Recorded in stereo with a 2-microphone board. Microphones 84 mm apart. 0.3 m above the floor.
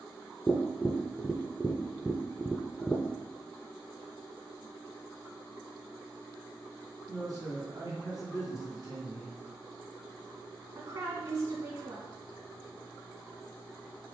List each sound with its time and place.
0.5 s tapping: 5° left (ahead or behind), 0.9 m
7.1 s a man speaking: 40° right (ahead or behind), 3.5 m
10.8 s a woman speaking: 40° right (ahead or behind), 2.5 m